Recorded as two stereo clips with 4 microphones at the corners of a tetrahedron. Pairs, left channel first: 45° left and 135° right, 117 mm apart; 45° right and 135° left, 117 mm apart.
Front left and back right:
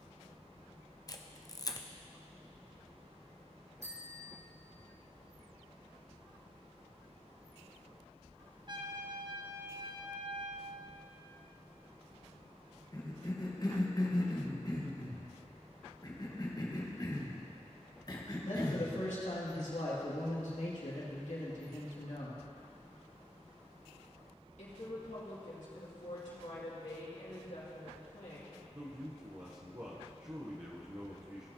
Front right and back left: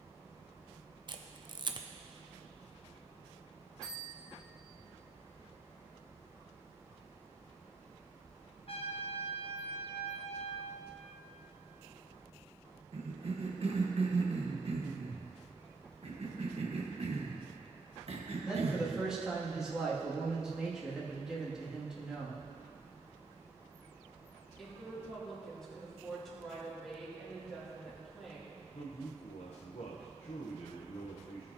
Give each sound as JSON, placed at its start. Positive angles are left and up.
{"t": 1.1, "sound": "a camera shutter", "azimuth_deg": 95, "distance_m": 0.6}
{"t": 3.8, "sound": "a bell", "azimuth_deg": -130, "distance_m": 3.0}
{"t": 8.7, "sound": "a trumpet", "azimuth_deg": -85, "distance_m": 0.8}
{"t": 12.9, "sound": "a cough", "azimuth_deg": 100, "distance_m": 1.5}
{"t": 18.4, "sound": "a man speaking", "azimuth_deg": 50, "distance_m": 2.5}
{"t": 24.6, "sound": "a woman speaking", "azimuth_deg": 40, "distance_m": 3.0}
{"t": 28.8, "sound": "a man speaking", "azimuth_deg": -75, "distance_m": 0.9}